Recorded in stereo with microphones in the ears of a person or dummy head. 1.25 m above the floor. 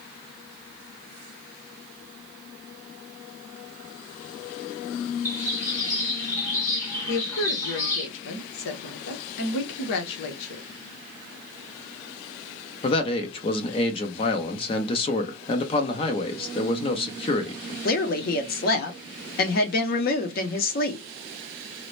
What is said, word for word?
We have heard of your engagement, said Linda, and we congratulate you. For that age was an age of violence and disorder, and upon the highways there was no security. Clearly he had slept, and had been removed in his sleep.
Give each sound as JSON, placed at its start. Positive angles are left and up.
{"t": 5.2, "sound": "a bird", "side_deg": 20, "distance_m": 1.5}
{"t": 7.1, "sound": "a woman speaking", "side_deg": 70, "distance_m": 0.9}
{"t": 12.8, "sound": "a man speaking", "side_deg": 30, "distance_m": 0.6}
{"t": 17.9, "sound": "a woman speaking", "side_deg": 45, "distance_m": 0.7}